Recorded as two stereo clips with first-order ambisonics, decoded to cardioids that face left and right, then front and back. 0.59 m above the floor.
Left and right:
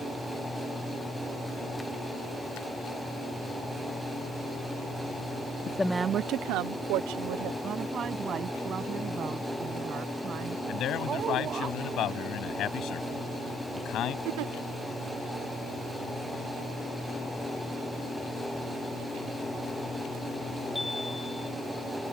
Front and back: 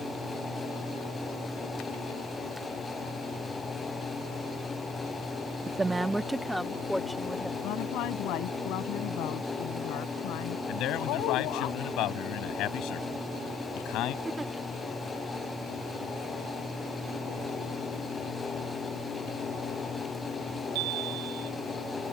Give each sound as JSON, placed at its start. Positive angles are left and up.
{"t": 5.7, "sound": "a woman speaking", "azimuth_deg": 115}
{"t": 7.6, "sound": "a woman speaking", "azimuth_deg": -30}
{"t": 10.7, "sound": "a man speaking", "azimuth_deg": 40}
{"t": 14.2, "sound": "a giggle", "azimuth_deg": -100}
{"t": 20.8, "sound": "a chime", "azimuth_deg": 170}